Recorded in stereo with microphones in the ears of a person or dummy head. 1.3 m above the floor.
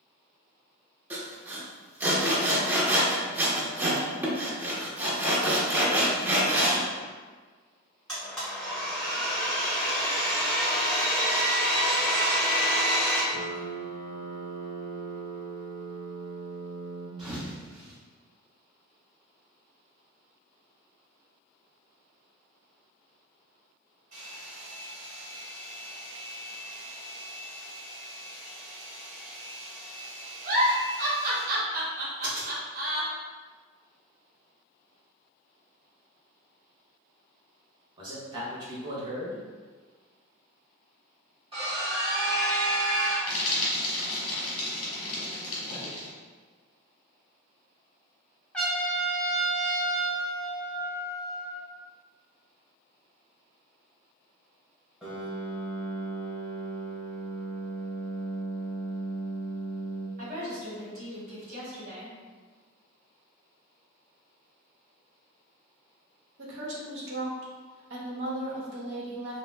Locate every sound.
1.1 s sawing: 10° right (ahead or behind), 0.6 m
8.1 s a blender: centre (ahead or behind), 1.6 m
13.3 s a piano: 70° right (ahead or behind), 0.9 m
17.2 s a thud: 25° right (ahead or behind), 0.8 m
24.1 s a hair dryer: 40° right (ahead or behind), 1.8 m
30.4 s a giggle: 50° right (ahead or behind), 0.7 m
32.2 s a finger snap: 5° right (ahead or behind), 1.2 m
38.0 s a man speaking: 25° right (ahead or behind), 1.1 m
41.5 s a scream: 35° right (ahead or behind), 1.6 m
43.3 s frying: 35° left (ahead or behind), 1.1 m
48.5 s a trumpet: 5° left (ahead or behind), 0.7 m
55.0 s a piano: 5° right (ahead or behind), 1.1 m
60.2 s a woman speaking: 50° right (ahead or behind), 1.7 m
66.4 s a woman speaking: 75° right (ahead or behind), 0.9 m